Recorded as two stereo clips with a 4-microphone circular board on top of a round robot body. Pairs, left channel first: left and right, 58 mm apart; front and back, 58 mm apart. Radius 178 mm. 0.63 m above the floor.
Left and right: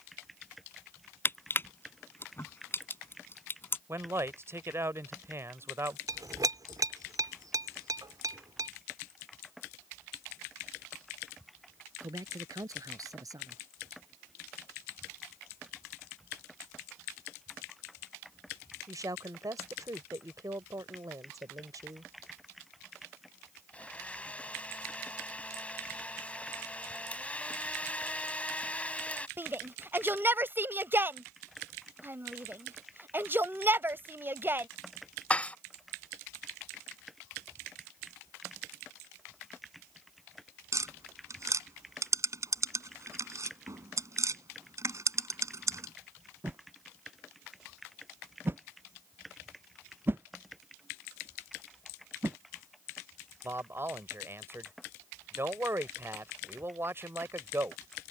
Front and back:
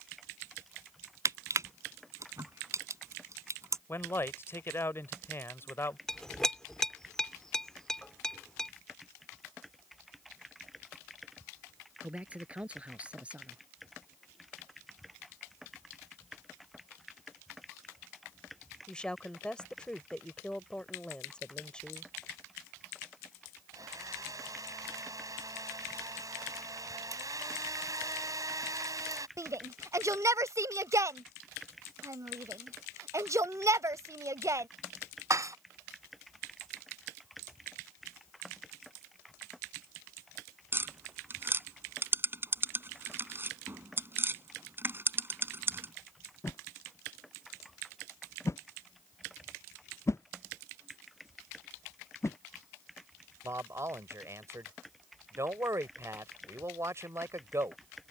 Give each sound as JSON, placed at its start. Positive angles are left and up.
{"t": 1.2, "sound": "crushing", "azimuth_deg": 140}
{"t": 3.9, "sound": "a man speaking", "azimuth_deg": -50}
{"t": 6.1, "sound": "a clink", "azimuth_deg": -80}
{"t": 12.0, "sound": "a man speaking", "azimuth_deg": -110}
{"t": 18.9, "sound": "a woman speaking", "azimuth_deg": -75}
{"t": 23.7, "sound": "a blender", "azimuth_deg": 155}
{"t": 29.4, "sound": "a shout", "azimuth_deg": -145}
{"t": 35.3, "sound": "dishes clattering", "azimuth_deg": 155}
{"t": 40.7, "sound": "tapping", "azimuth_deg": -125}
{"t": 46.4, "sound": "a whoosh", "azimuth_deg": -40}
{"t": 53.4, "sound": "a man speaking", "azimuth_deg": -140}